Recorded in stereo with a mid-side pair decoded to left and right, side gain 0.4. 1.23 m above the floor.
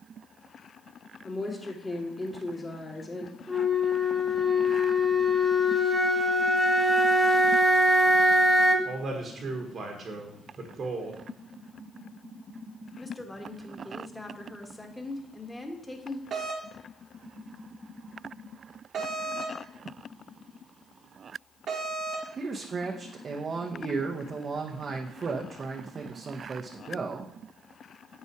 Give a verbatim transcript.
A moisture came into his eyes, and all that is true, replied Joe, but gold. Mister Luddington gazed after her a second, and then, taking Peter scratched a long ear with a long hind foot, trying to think of some place to go.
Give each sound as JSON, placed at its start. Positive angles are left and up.
{"t": 1.2, "sound": "a woman speaking", "azimuth_deg": 30, "distance_m": 2.0}
{"t": 3.5, "sound": "a flute", "azimuth_deg": 5, "distance_m": 1.9}
{"t": 8.8, "sound": "a man speaking", "azimuth_deg": -50, "distance_m": 1.3}
{"t": 13.0, "sound": "a woman speaking", "azimuth_deg": 10, "distance_m": 1.7}
{"t": 16.3, "sound": "a doorbell", "azimuth_deg": -65, "distance_m": 1.4}
{"t": 22.4, "sound": "a man speaking", "azimuth_deg": -50, "distance_m": 0.8}